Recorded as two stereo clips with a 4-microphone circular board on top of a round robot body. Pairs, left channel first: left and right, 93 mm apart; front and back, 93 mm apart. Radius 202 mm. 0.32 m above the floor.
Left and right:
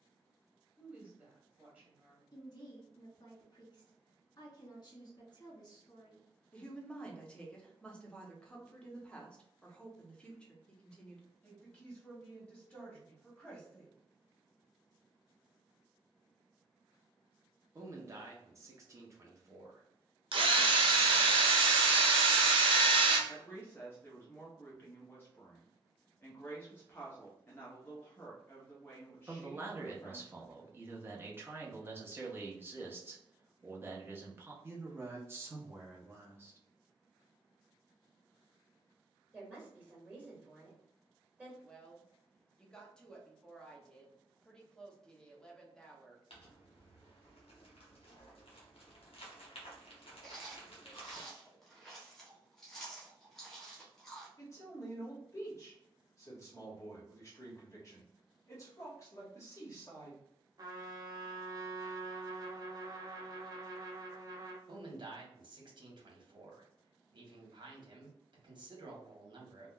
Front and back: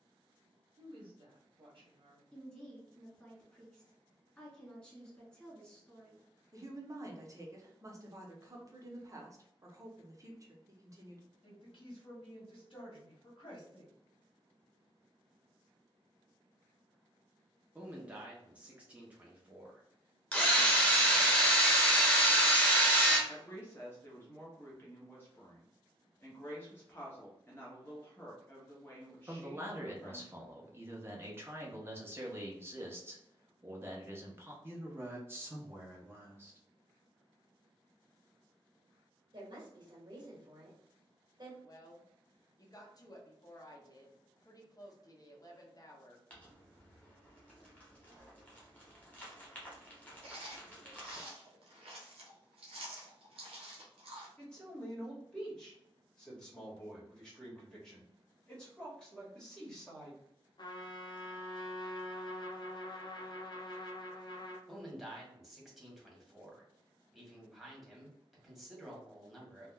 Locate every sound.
0.8 s a woman speaking: 165° right, 1.7 m
2.3 s a woman speaking: 75° left, 1.9 m
6.5 s a woman speaking: 160° left, 1.1 m
11.4 s a woman speaking: 15° left, 1.9 m
17.8 s a man speaking: 115° right, 0.9 m
20.3 s a drill: 75° right, 0.9 m
23.3 s a woman speaking: 45° left, 1.0 m
29.3 s a man speaking: 135° right, 1.1 m
34.6 s a man speaking: 135° right, 1.4 m
39.3 s a woman speaking: 160° right, 1.8 m
41.6 s a woman speaking: 10° left, 1.0 m
46.3 s crumpling: 75° left, 1.0 m
50.2 s chewing: 175° left, 0.6 m
54.4 s a man speaking: 75° left, 1.7 m
60.6 s a trumpet: 40° right, 0.7 m
64.7 s a man speaking: 95° right, 1.4 m